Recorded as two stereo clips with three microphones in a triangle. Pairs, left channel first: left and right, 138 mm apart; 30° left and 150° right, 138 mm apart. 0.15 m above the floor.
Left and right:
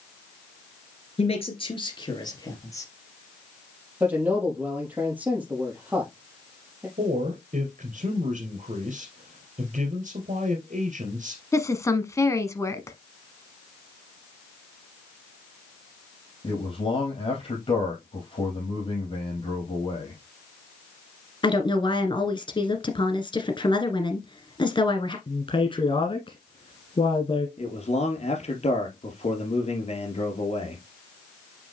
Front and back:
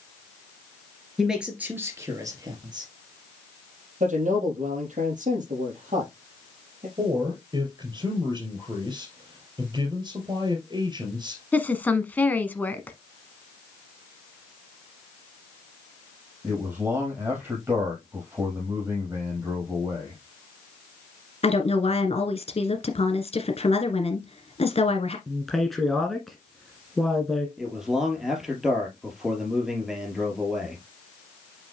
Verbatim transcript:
He makes it too secure as it happens. Such a noble dwelling transcends the word hut. Or, if consumers increase, a given supply of agents... This is some fairy's work. It was long after dark before the moving van drove away. I don't know why I'm always to be looked upon as different from other women, as though I were... Ha- Patriotic? Why, they... It was long after dark before the moving van drove away.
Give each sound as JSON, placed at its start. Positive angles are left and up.
{"t": 1.2, "sound": "a man speaking", "azimuth_deg": 120, "distance_m": 3.0}
{"t": 4.0, "sound": "a man speaking", "azimuth_deg": -170, "distance_m": 4.0}
{"t": 7.0, "sound": "a man speaking", "azimuth_deg": -95, "distance_m": 2.5}
{"t": 11.5, "sound": "a woman speaking", "azimuth_deg": 85, "distance_m": 1.0}
{"t": 16.4, "sound": "a man speaking", "azimuth_deg": 135, "distance_m": 4.5}
{"t": 21.4, "sound": "a woman speaking", "azimuth_deg": 50, "distance_m": 1.8}
{"t": 25.3, "sound": "a man speaking", "azimuth_deg": 120, "distance_m": 1.4}
{"t": 27.6, "sound": "a man speaking", "azimuth_deg": 125, "distance_m": 3.5}